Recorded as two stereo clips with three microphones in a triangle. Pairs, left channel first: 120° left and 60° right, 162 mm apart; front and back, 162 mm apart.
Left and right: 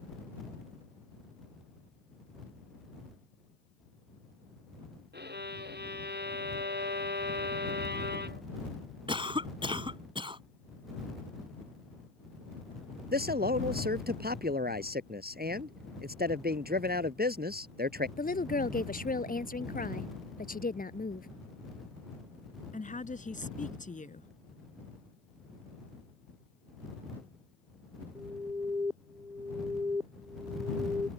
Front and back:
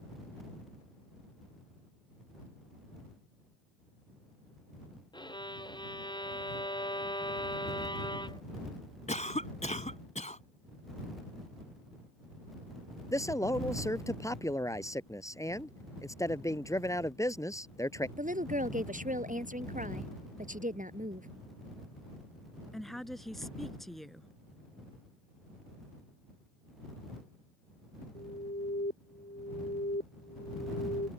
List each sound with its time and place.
5.1 s a violin: 65° right
9.1 s a cough: 15° right
13.1 s a man speaking: 70° right
18.2 s a woman speaking: 145° left
22.7 s a woman speaking: 90° left
28.1 s an alarm: 10° left